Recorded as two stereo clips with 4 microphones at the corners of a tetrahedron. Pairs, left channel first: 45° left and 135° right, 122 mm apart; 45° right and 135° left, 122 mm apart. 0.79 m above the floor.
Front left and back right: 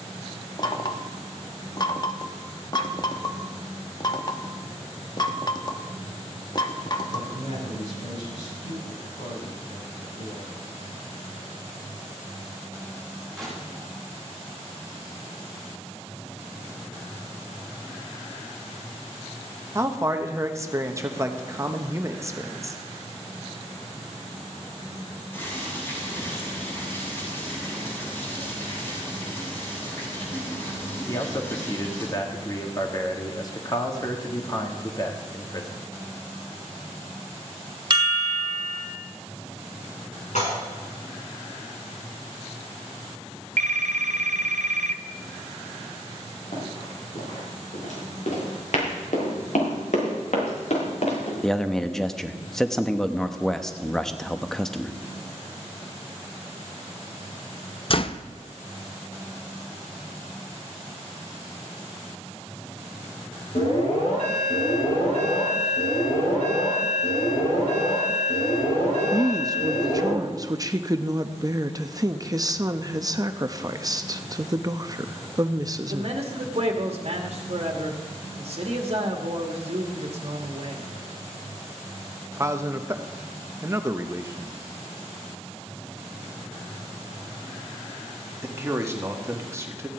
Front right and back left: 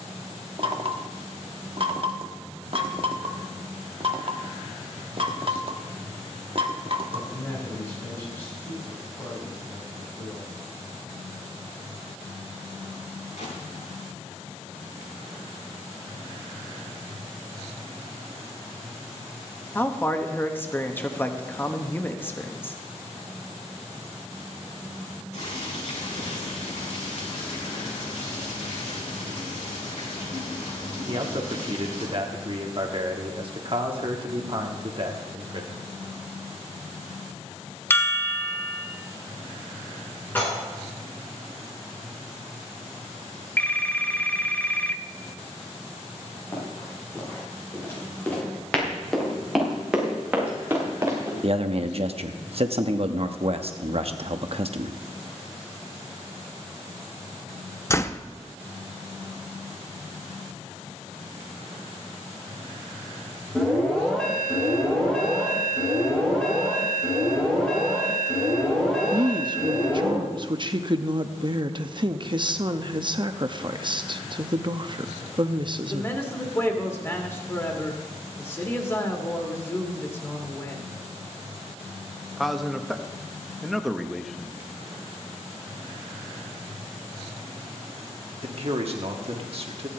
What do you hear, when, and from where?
0.6 s knocking: 95° left, 1.0 m
7.1 s a man speaking: 25° left, 8.5 m
13.3 s crushing: 40° right, 6.5 m
19.8 s a man speaking: 95° right, 1.0 m
25.3 s boiling: 25° right, 7.5 m
31.1 s a man speaking: 100° left, 1.7 m
37.9 s a chime: 110° right, 0.9 m
40.4 s dishes clattering: 30° left, 6.5 m
43.6 s a phone ringing: 120° right, 0.6 m
46.5 s running footsteps: 15° left, 6.5 m; by 51.3 s 70° left, 5 m
51.4 s a man speaking: 130° left, 0.8 m
57.9 s a door slam: 15° left, 0.6 m
63.5 s an alarm: 40° left, 5.5 m
69.1 s a woman speaking: 170° left, 0.7 m
75.9 s a man speaking: 110° right, 1.8 m
82.4 s a man speaking: 135° right, 0.8 m
88.4 s a man speaking: 160° left, 1.5 m